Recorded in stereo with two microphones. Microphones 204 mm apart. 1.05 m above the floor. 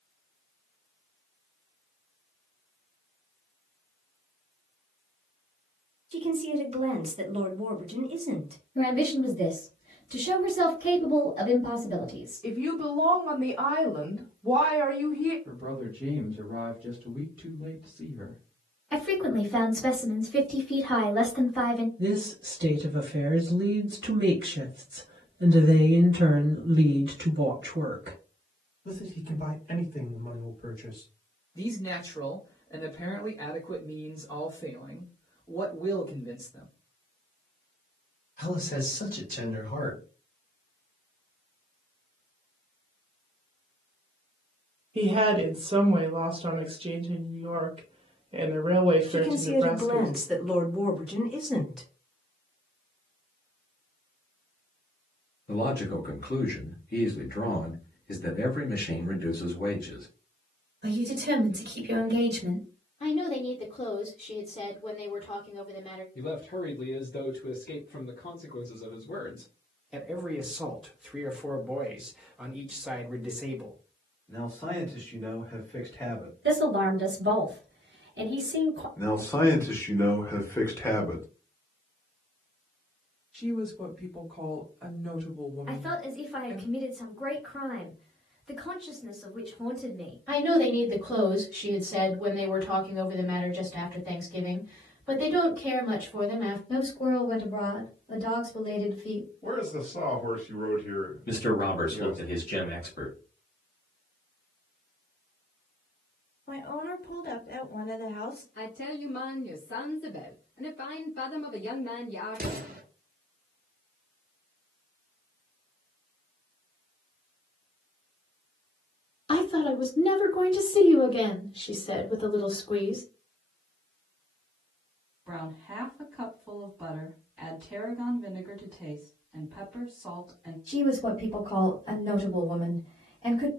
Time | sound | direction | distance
6.1 | a woman speaking | 30° right (ahead or behind) | 0.8 m
8.8 | a woman speaking | 45° left (ahead or behind) | 1.4 m
12.4 | a woman speaking | 5° right (ahead or behind) | 1.1 m
15.4 | a man speaking | 5° right (ahead or behind) | 1.2 m
18.9 | a woman speaking | centre (ahead or behind) | 1.3 m
22.0 | a woman speaking | 75° right (ahead or behind) | 0.9 m
28.9 | a man speaking | 45° left (ahead or behind) | 1.6 m
31.6 | a man speaking | 15° left (ahead or behind) | 1.1 m
38.4 | a man speaking | 45° left (ahead or behind) | 0.9 m
45.0 | a woman speaking | 25° right (ahead or behind) | 0.7 m
49.1 | a woman speaking | 5° right (ahead or behind) | 1.0 m
55.5 | a man speaking | 50° left (ahead or behind) | 1.0 m
60.8 | a woman speaking | 55° right (ahead or behind) | 1.0 m
63.0 | a woman speaking | 35° left (ahead or behind) | 0.5 m
66.2 | a man speaking | 50° left (ahead or behind) | 0.6 m
69.9 | a man speaking | 5° right (ahead or behind) | 0.7 m
74.3 | a man speaking | 10° left (ahead or behind) | 1.4 m
76.5 | a woman speaking | 65° right (ahead or behind) | 0.9 m
79.0 | a man speaking | 15° left (ahead or behind) | 0.7 m
83.3 | a woman speaking | centre (ahead or behind) | 1.0 m
85.7 | a woman speaking | centre (ahead or behind) | 1.0 m
90.3 | a woman speaking | 5° right (ahead or behind) | 1.5 m
96.7 | a woman speaking | 30° left (ahead or behind) | 1.6 m
99.4 | a man speaking | 40° left (ahead or behind) | 1.7 m
101.3 | a man speaking | 50° left (ahead or behind) | 1.1 m
106.5 | a woman speaking | 55° left (ahead or behind) | 0.6 m
108.5 | a woman speaking | 50° left (ahead or behind) | 1.1 m
112.3 | an explosion | 50° right (ahead or behind) | 0.7 m
119.3 | a woman speaking | 25° left (ahead or behind) | 0.6 m
125.3 | a woman speaking | 5° right (ahead or behind) | 1.8 m
130.7 | a woman speaking | 30° left (ahead or behind) | 1.3 m